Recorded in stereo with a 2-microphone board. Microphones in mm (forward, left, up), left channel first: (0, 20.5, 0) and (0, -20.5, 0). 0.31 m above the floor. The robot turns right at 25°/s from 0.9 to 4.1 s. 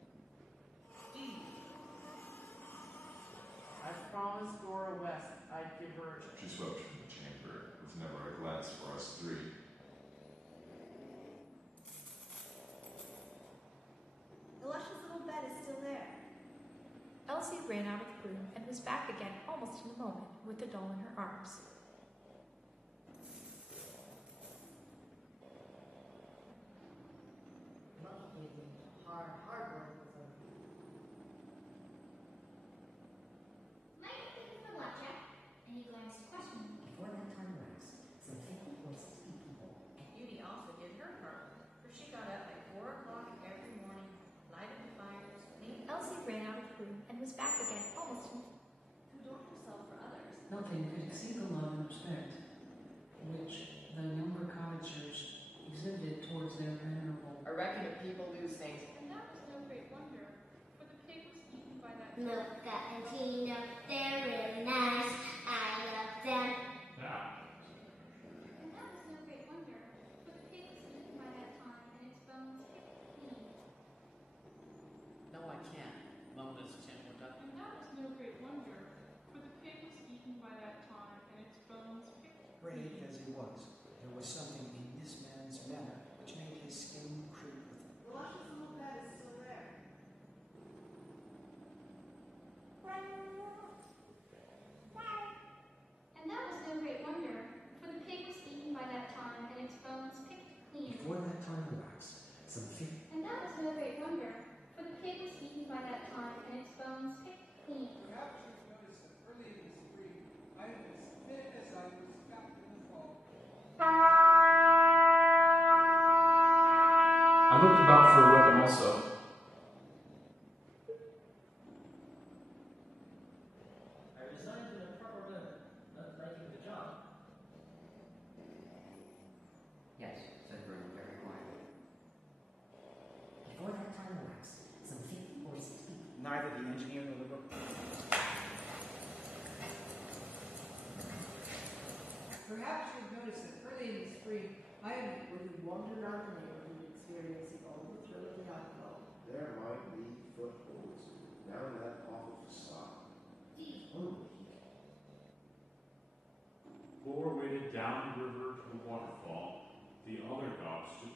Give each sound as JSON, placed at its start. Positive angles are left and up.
{"t": 1.1, "sound": "a woman speaking", "side_deg": -15, "distance_m": 2.5}
{"t": 3.8, "sound": "a woman speaking", "side_deg": 75, "distance_m": 4.0}
{"t": 6.4, "sound": "a man speaking", "side_deg": -55, "distance_m": 2.5}
{"t": 11.8, "sound": "a dropped coin", "side_deg": 30, "distance_m": 0.9}
{"t": 14.6, "sound": "a woman speaking", "side_deg": 0, "distance_m": 1.4}
{"t": 17.3, "sound": "a woman speaking", "side_deg": -15, "distance_m": 0.8}
{"t": 23.1, "sound": "a dropped coin", "side_deg": -30, "distance_m": 1.8}
{"t": 28.0, "sound": "a woman speaking", "side_deg": -70, "distance_m": 3.5}
{"t": 34.0, "sound": "a woman speaking", "side_deg": 80, "distance_m": 4.5}
{"t": 36.8, "sound": "a man speaking", "side_deg": -20, "distance_m": 3.5}
{"t": 40.1, "sound": "a woman speaking", "side_deg": -25, "distance_m": 1.7}
{"t": 45.9, "sound": "a woman speaking", "side_deg": -25, "distance_m": 0.9}
{"t": 47.4, "sound": "a squeak", "side_deg": 45, "distance_m": 2.5}
{"t": 49.1, "sound": "a woman speaking", "side_deg": 0, "distance_m": 1.4}
{"t": 50.5, "sound": "a woman speaking", "side_deg": 50, "distance_m": 2.5}
{"t": 57.5, "sound": "a woman speaking", "side_deg": 35, "distance_m": 1.8}
{"t": 58.9, "sound": "a woman speaking", "side_deg": -30, "distance_m": 1.3}
{"t": 62.2, "sound": "singing", "side_deg": -40, "distance_m": 1.4}
{"t": 67.0, "sound": "a man speaking", "side_deg": -50, "distance_m": 2.5}
{"t": 68.6, "sound": "a woman speaking", "side_deg": -35, "distance_m": 3.0}
{"t": 75.3, "sound": "a man speaking", "side_deg": 15, "distance_m": 1.3}
{"t": 77.4, "sound": "a woman speaking", "side_deg": 0, "distance_m": 2.5}
{"t": 82.6, "sound": "a man speaking", "side_deg": 0, "distance_m": 1.6}
{"t": 88.0, "sound": "a woman speaking", "side_deg": 65, "distance_m": 3.5}
{"t": 92.8, "sound": "a cat meowing", "side_deg": -45, "distance_m": 1.7}
{"t": 96.2, "sound": "a woman speaking", "side_deg": 5, "distance_m": 2.5}
{"t": 100.9, "sound": "a man speaking", "side_deg": 70, "distance_m": 3.0}
{"t": 103.1, "sound": "a woman speaking", "side_deg": 45, "distance_m": 1.5}
{"t": 108.0, "sound": "a woman speaking", "side_deg": 50, "distance_m": 4.0}
{"t": 113.8, "sound": "a trumpet", "side_deg": -45, "distance_m": 1.1}
{"t": 117.5, "sound": "a man speaking", "side_deg": -25, "distance_m": 2.0}
{"t": 120.9, "sound": "dishes clattering", "side_deg": -25, "distance_m": 0.7}
{"t": 124.1, "sound": "a man speaking", "side_deg": 75, "distance_m": 4.5}
{"t": 130.0, "sound": "a man speaking", "side_deg": -50, "distance_m": 2.5}
{"t": 133.4, "sound": "a man speaking", "side_deg": -50, "distance_m": 2.0}
{"t": 136.2, "sound": "a man speaking", "side_deg": 25, "distance_m": 1.1}
{"t": 137.5, "sound": "ticking", "side_deg": -45, "distance_m": 0.8}
{"t": 142.5, "sound": "a woman speaking", "side_deg": -20, "distance_m": 2.5}
{"t": 145.3, "sound": "a woman speaking", "side_deg": -55, "distance_m": 2.0}
{"t": 149.2, "sound": "a man speaking", "side_deg": 70, "distance_m": 4.5}
{"t": 153.6, "sound": "a woman speaking", "side_deg": 75, "distance_m": 4.0}
{"t": 157.0, "sound": "a man speaking", "side_deg": 50, "distance_m": 4.5}